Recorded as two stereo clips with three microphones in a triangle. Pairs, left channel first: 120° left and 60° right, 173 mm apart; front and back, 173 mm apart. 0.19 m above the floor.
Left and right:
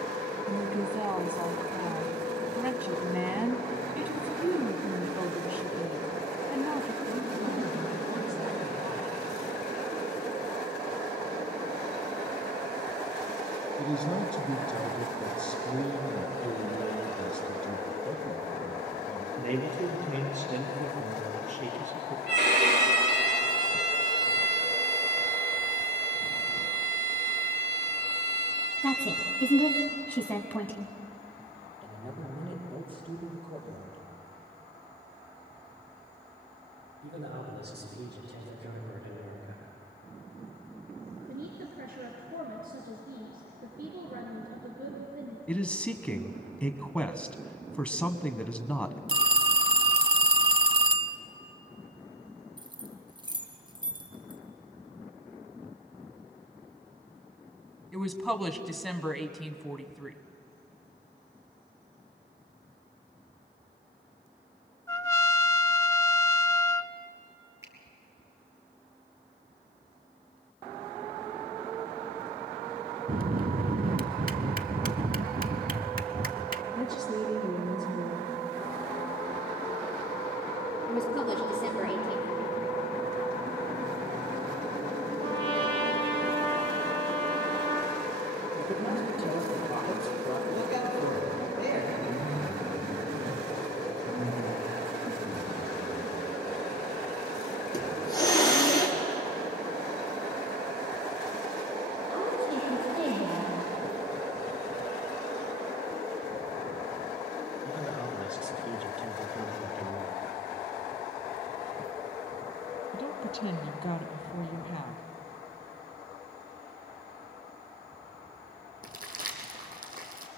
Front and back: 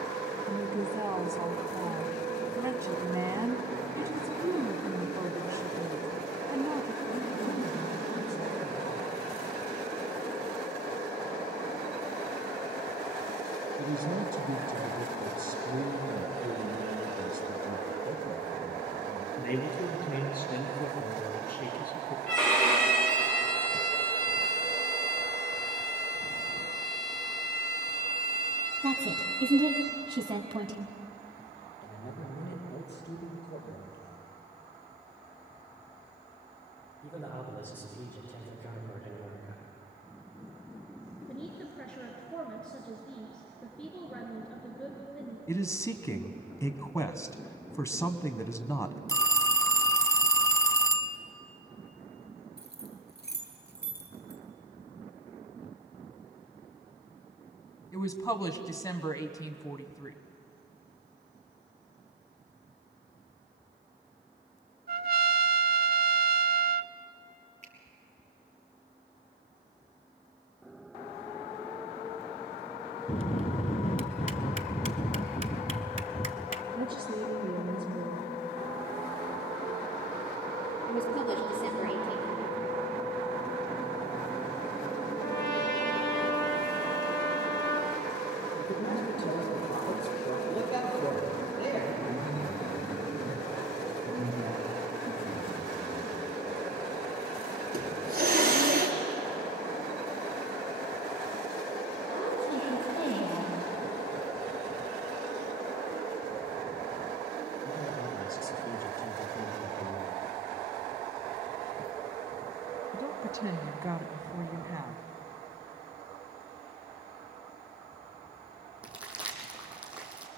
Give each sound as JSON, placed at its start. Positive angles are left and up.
{"t": 0.5, "sound": "a woman speaking", "azimuth_deg": -130, "distance_m": 1.1}
{"t": 7.0, "sound": "a woman speaking", "azimuth_deg": -25, "distance_m": 7.5}
{"t": 13.8, "sound": "a man speaking", "azimuth_deg": -155, "distance_m": 2.5}
{"t": 19.4, "sound": "a man speaking", "azimuth_deg": -20, "distance_m": 3.5}
{"t": 22.2, "sound": "a violin", "azimuth_deg": -85, "distance_m": 7.5}
{"t": 28.8, "sound": "a woman speaking", "azimuth_deg": -170, "distance_m": 1.1}
{"t": 31.8, "sound": "a man speaking", "azimuth_deg": 0, "distance_m": 5.5}
{"t": 37.0, "sound": "a man speaking", "azimuth_deg": -80, "distance_m": 8.0}
{"t": 41.3, "sound": "a woman speaking", "azimuth_deg": -85, "distance_m": 2.5}
{"t": 45.5, "sound": "a man speaking", "azimuth_deg": 45, "distance_m": 1.1}
{"t": 49.1, "sound": "a phone ringing", "azimuth_deg": -50, "distance_m": 0.6}
{"t": 52.6, "sound": "keys jangling", "azimuth_deg": 0, "distance_m": 2.5}
{"t": 57.9, "sound": "a woman speaking", "azimuth_deg": 30, "distance_m": 1.2}
{"t": 64.9, "sound": "a trumpet", "azimuth_deg": -165, "distance_m": 0.5}
{"t": 67.6, "sound": "a finger snap", "azimuth_deg": -135, "distance_m": 3.5}
{"t": 73.1, "sound": "a bell", "azimuth_deg": -35, "distance_m": 0.6}
{"t": 76.7, "sound": "a woman speaking", "azimuth_deg": -125, "distance_m": 2.0}
{"t": 80.9, "sound": "a woman speaking", "azimuth_deg": 30, "distance_m": 3.0}
{"t": 85.2, "sound": "a trumpet", "azimuth_deg": 0, "distance_m": 4.0}
{"t": 88.5, "sound": "a man speaking", "azimuth_deg": -5, "distance_m": 6.5}
{"t": 90.5, "sound": "a man speaking", "azimuth_deg": -60, "distance_m": 6.0}
{"t": 92.1, "sound": "a man speaking", "azimuth_deg": -105, "distance_m": 5.0}
{"t": 97.7, "sound": "a hiss", "azimuth_deg": -175, "distance_m": 3.0}
{"t": 102.1, "sound": "a woman speaking", "azimuth_deg": 0, "distance_m": 5.5}
{"t": 107.7, "sound": "a man speaking", "azimuth_deg": 20, "distance_m": 2.0}
{"t": 112.9, "sound": "a woman speaking", "azimuth_deg": 125, "distance_m": 1.2}
{"t": 118.8, "sound": "crumpling", "azimuth_deg": -95, "distance_m": 3.0}